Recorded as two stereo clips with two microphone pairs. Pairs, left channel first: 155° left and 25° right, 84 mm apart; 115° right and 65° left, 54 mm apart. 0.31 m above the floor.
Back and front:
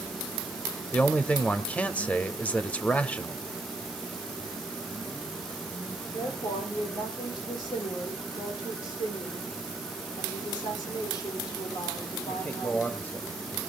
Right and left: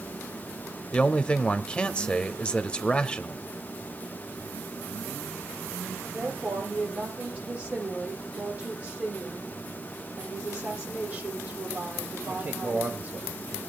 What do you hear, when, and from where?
0.9 s a man speaking: 160° right, 0.9 m
6.1 s a woman speaking: 125° left, 8.5 m
12.3 s a man speaking: 100° left, 1.2 m